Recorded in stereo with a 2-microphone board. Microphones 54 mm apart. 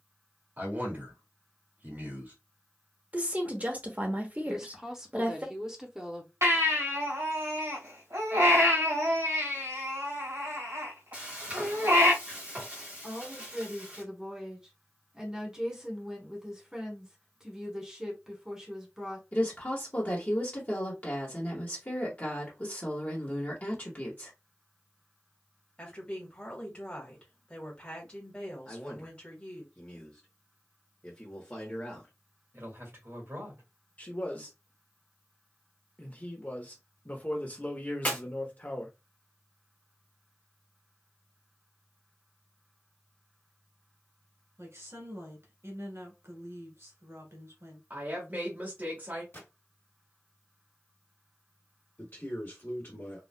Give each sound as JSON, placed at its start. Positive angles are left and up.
{"t": 0.6, "sound": "a man speaking", "side_deg": -35, "distance_m": 1.5}
{"t": 3.1, "sound": "a woman speaking", "side_deg": -30, "distance_m": 0.8}
{"t": 4.5, "sound": "a woman speaking", "side_deg": -10, "distance_m": 0.8}
{"t": 6.4, "sound": "a baby crying", "side_deg": -65, "distance_m": 1.7}
{"t": 11.1, "sound": "frying", "side_deg": -30, "distance_m": 1.6}
{"t": 13.0, "sound": "a woman speaking", "side_deg": -10, "distance_m": 1.3}
{"t": 19.3, "sound": "a woman speaking", "side_deg": 30, "distance_m": 1.2}
{"t": 25.8, "sound": "a woman speaking", "side_deg": 20, "distance_m": 1.3}
{"t": 28.6, "sound": "a man speaking", "side_deg": 20, "distance_m": 0.9}
{"t": 32.5, "sound": "a man speaking", "side_deg": -55, "distance_m": 1.8}
{"t": 34.0, "sound": "a man speaking", "side_deg": 30, "distance_m": 0.8}
{"t": 38.0, "sound": "a clap", "side_deg": 30, "distance_m": 1.4}
{"t": 44.6, "sound": "a woman speaking", "side_deg": -55, "distance_m": 1.6}
{"t": 47.9, "sound": "a woman speaking", "side_deg": -35, "distance_m": 1.2}
{"t": 49.3, "sound": "a gunshot", "side_deg": 45, "distance_m": 1.7}
{"t": 52.0, "sound": "a man speaking", "side_deg": 35, "distance_m": 1.6}